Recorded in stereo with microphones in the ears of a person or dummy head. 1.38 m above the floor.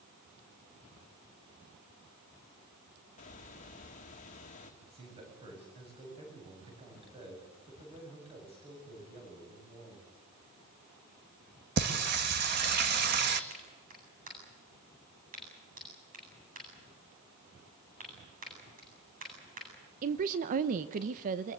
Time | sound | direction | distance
3.2 | a bird | 40° left (ahead or behind) | 2 m
4.8 | a man speaking | 30° right (ahead or behind) | 8.5 m
11.8 | singing | 50° right (ahead or behind) | 1.6 m
13.5 | a clap | 40° right (ahead or behind) | 9.5 m
20.0 | a woman speaking | 45° right (ahead or behind) | 0.9 m